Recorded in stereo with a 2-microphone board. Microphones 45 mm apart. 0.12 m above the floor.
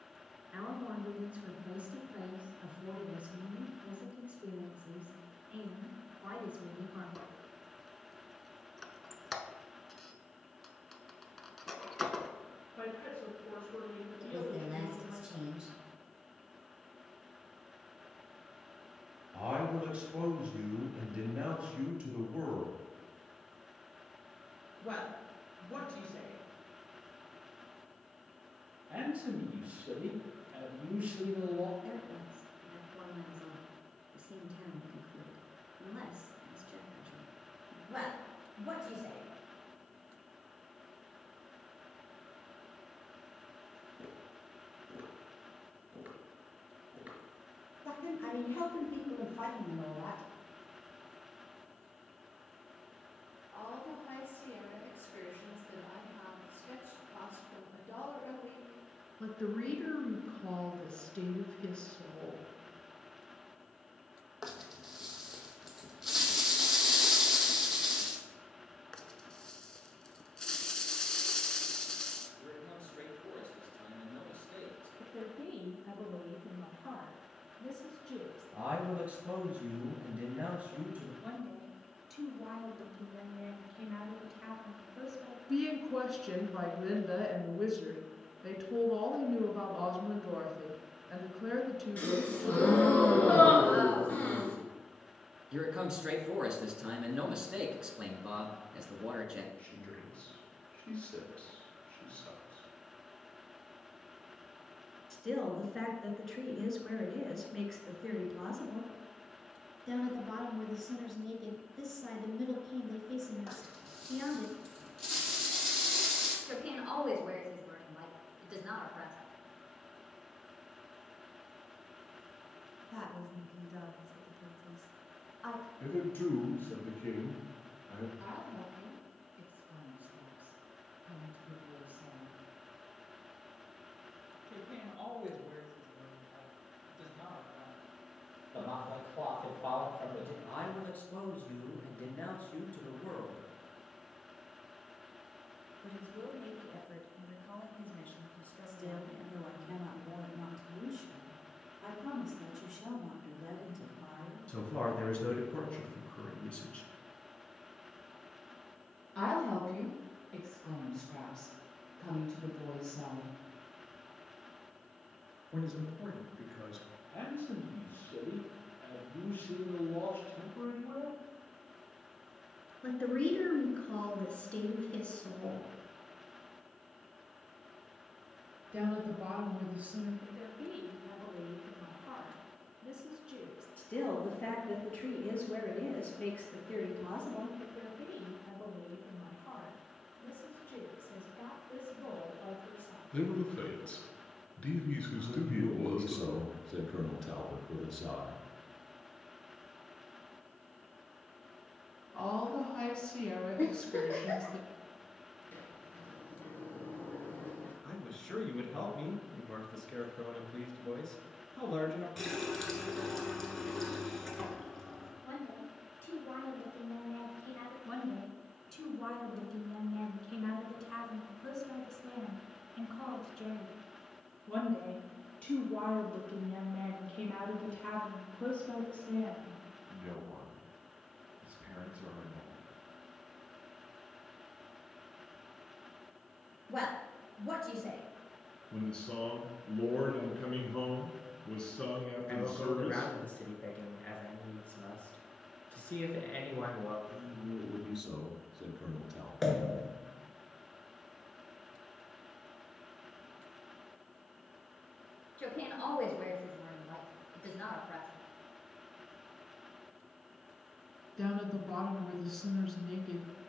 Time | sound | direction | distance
0.5 | a woman speaking | 30° right (ahead or behind) | 1.3 m
7.2 | a squeak | 5° left (ahead or behind) | 0.6 m
12.8 | a woman speaking | 40° left (ahead or behind) | 2 m
14.2 | a woman speaking | 20° right (ahead or behind) | 1.6 m
19.3 | a man speaking | 20° right (ahead or behind) | 3 m
24.8 | a woman speaking | 25° left (ahead or behind) | 2.5 m
28.9 | a man speaking | 25° right (ahead or behind) | 2.5 m
31.8 | a woman speaking | 25° right (ahead or behind) | 1.2 m
37.9 | a woman speaking | 15° right (ahead or behind) | 1.9 m
44.0 | tapping | 35° right (ahead or behind) | 1.7 m
47.9 | a woman speaking | 60° left (ahead or behind) | 2.5 m
53.5 | a woman speaking | 55° left (ahead or behind) | 2.5 m
59.2 | a woman speaking | 25° left (ahead or behind) | 1.2 m
64.4 | a rattle | 10° right (ahead or behind) | 1.3 m
68.9 | a rattle | 15° left (ahead or behind) | 0.6 m
72.4 | a man speaking | 30° left (ahead or behind) | 2.5 m
75.0 | a woman speaking | 10° left (ahead or behind) | 1.6 m
78.5 | a man speaking | 35° right (ahead or behind) | 1.9 m
81.2 | a woman speaking | 5° right (ahead or behind) | 1.6 m
85.5 | a woman speaking | 5° right (ahead or behind) | 1.1 m
92.0 | a gasp | 35° left (ahead or behind) | 1.7 m
95.5 | a man speaking | 20° right (ahead or behind) | 1.1 m
99.6 | a man speaking | 30° left (ahead or behind) | 2.5 m
105.1 | a woman speaking | 5° left (ahead or behind) | 1.5 m
109.9 | a woman speaking | centre (ahead or behind) | 1.7 m
113.5 | a rattle | 10° left (ahead or behind) | 3 m
116.5 | a woman speaking | 25° right (ahead or behind) | 1.6 m
122.9 | a woman speaking | 5° left (ahead or behind) | 1.4 m
125.8 | a man speaking | 50° left (ahead or behind) | 2 m
128.2 | a woman speaking | 40° right (ahead or behind) | 1.9 m
134.5 | a woman speaking | 10° right (ahead or behind) | 3 m
138.5 | a man speaking | 55° left (ahead or behind) | 2.5 m
140.4 | a man speaking | 40° left (ahead or behind) | 1.7 m
145.8 | a woman speaking | 35° left (ahead or behind) | 1.5 m
148.7 | a woman speaking | 5° right (ahead or behind) | 3 m
154.5 | a man speaking | 25° left (ahead or behind) | 1.1 m
159.2 | a woman speaking | 15° left (ahead or behind) | 1.6 m
165.5 | a man speaking | 5° left (ahead or behind) | 1.9 m
167.1 | a man speaking | 50° left (ahead or behind) | 2.5 m
172.8 | a woman speaking | 30° left (ahead or behind) | 1.2 m
178.7 | a woman speaking | 30° right (ahead or behind) | 1.9 m
180.2 | a woman speaking | 20° right (ahead or behind) | 1.4 m
183.8 | a woman speaking | 35° left (ahead or behind) | 2.5 m
187.6 | a woman speaking | 50° left (ahead or behind) | 2.5 m
193.1 | a man speaking | 25° left (ahead or behind) | 1.5 m
195.2 | a man speaking | 5° left (ahead or behind) | 2 m
202.1 | a woman speaking | 20° left (ahead or behind) | 1.6 m
203.6 | a giggle | 65° left (ahead or behind) | 2.5 m
205.5 | a sliding door | 50° left (ahead or behind) | 1.5 m
207.8 | a man speaking | 10° left (ahead or behind) | 1.5 m
212.2 | a running tap | 5° left (ahead or behind) | 1.2 m
215.2 | a woman speaking | 60° left (ahead or behind) | 2 m
217.8 | a woman speaking | 10° left (ahead or behind) | 1.3 m
224.5 | a woman speaking | 25° left (ahead or behind) | 3 m
229.9 | a man speaking | 35° right (ahead or behind) | 2 m
236.7 | a woman speaking | centre (ahead or behind) | 2.5 m
238.7 | a man speaking | 20° left (ahead or behind) | 1.1 m
242.3 | a man speaking | 35° left (ahead or behind) | 1.6 m
247.1 | a man speaking | 5° right (ahead or behind) | 1.5 m
249.4 | a pop | 5° left (ahead or behind) | 0.7 m
255.4 | a woman speaking | 35° left (ahead or behind) | 1.6 m
261.2 | a woman speaking | 5° left (ahead or behind) | 1.3 m